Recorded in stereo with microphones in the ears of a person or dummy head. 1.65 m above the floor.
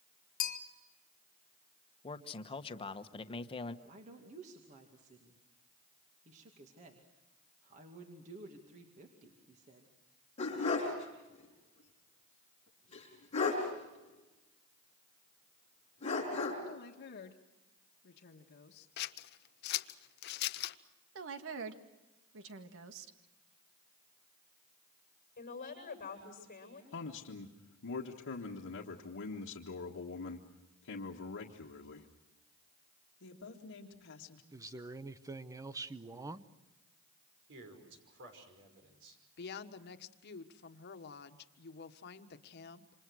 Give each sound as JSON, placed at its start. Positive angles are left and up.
{"t": 0.4, "sound": "a bell", "side_deg": 40, "distance_m": 1.6}
{"t": 2.0, "sound": "a man speaking", "side_deg": 30, "distance_m": 1.3}
{"t": 3.9, "sound": "a woman speaking", "side_deg": -45, "distance_m": 2.5}
{"t": 10.4, "sound": "a dog barking", "side_deg": 30, "distance_m": 6.0}
{"t": 16.6, "sound": "a woman speaking", "side_deg": 60, "distance_m": 1.5}
{"t": 19.0, "sound": "scissors", "side_deg": 60, "distance_m": 0.9}
{"t": 21.1, "sound": "a woman speaking", "side_deg": -80, "distance_m": 2.0}
{"t": 25.4, "sound": "a woman speaking", "side_deg": 40, "distance_m": 7.0}
{"t": 26.9, "sound": "a man speaking", "side_deg": 75, "distance_m": 1.7}
{"t": 33.2, "sound": "a woman speaking", "side_deg": 65, "distance_m": 2.5}
{"t": 34.5, "sound": "a man speaking", "side_deg": -20, "distance_m": 0.9}
{"t": 37.5, "sound": "a man speaking", "side_deg": -75, "distance_m": 5.5}
{"t": 39.4, "sound": "a woman speaking", "side_deg": 60, "distance_m": 1.5}